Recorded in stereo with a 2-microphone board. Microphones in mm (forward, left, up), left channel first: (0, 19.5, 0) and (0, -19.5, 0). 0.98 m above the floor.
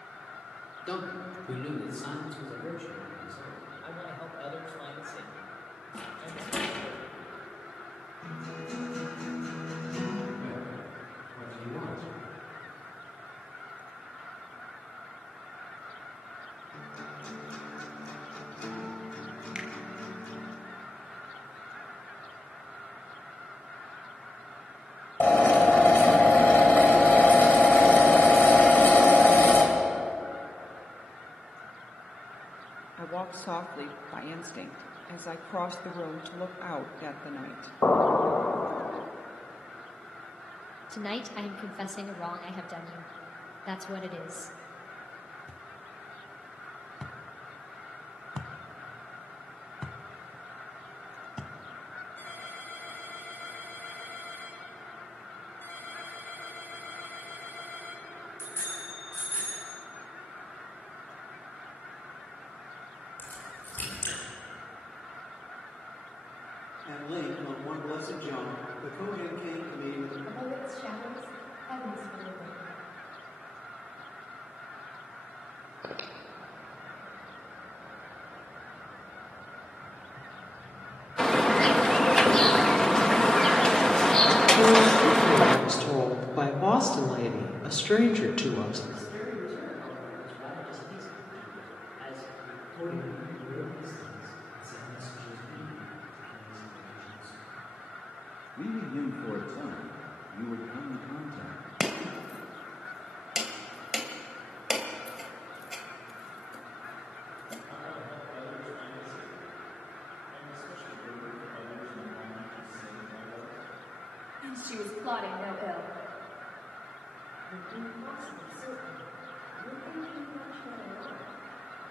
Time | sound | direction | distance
0.9 | a man speaking | 20° left (ahead or behind) | 3 m
3.8 | a man speaking | 15° left (ahead or behind) | 3.5 m
5.9 | a rattle | 20° left (ahead or behind) | 2 m
8.2 | a guitar | 15° left (ahead or behind) | 8 m
10.4 | a man speaking | 70° left (ahead or behind) | 9.5 m
16.7 | a guitar | 35° left (ahead or behind) | 2.5 m
19.6 | a finger snap | 20° right (ahead or behind) | 1.6 m
25.2 | a drill | 60° left (ahead or behind) | 3 m
33.0 | a woman speaking | 55° left (ahead or behind) | 1.1 m
37.8 | an explosion | 60° left (ahead or behind) | 1.5 m
40.9 | a woman speaking | 15° left (ahead or behind) | 1.3 m
45.5 | a thud | 20° left (ahead or behind) | 1.3 m
52.2 | a ringtone | 65° left (ahead or behind) | 7.5 m
58.4 | a bicycle bell | 85° left | 8.5 m
63.2 | a crack | 60° left (ahead or behind) | 4.5 m
66.8 | a man speaking | 65° left (ahead or behind) | 3 m
70.3 | a woman speaking | 5° left (ahead or behind) | 6.5 m
75.8 | breathing | 70° right (ahead or behind) | 1.7 m
81.2 | a bird | 20° left (ahead or behind) | 1.1 m
84.6 | a woman speaking | 25° left (ahead or behind) | 2.5 m
88.9 | a woman speaking | 10° left (ahead or behind) | 8.5 m
92.6 | a man speaking | 45° left (ahead or behind) | 9 m
98.6 | a man speaking | 55° left (ahead or behind) | 1.8 m
101.8 | chopping | 5° right (ahead or behind) | 2.0 m
107.7 | a man speaking | 15° left (ahead or behind) | 5 m
114.4 | a woman speaking | 50° right (ahead or behind) | 3 m
117.3 | a woman speaking | 40° right (ahead or behind) | 4 m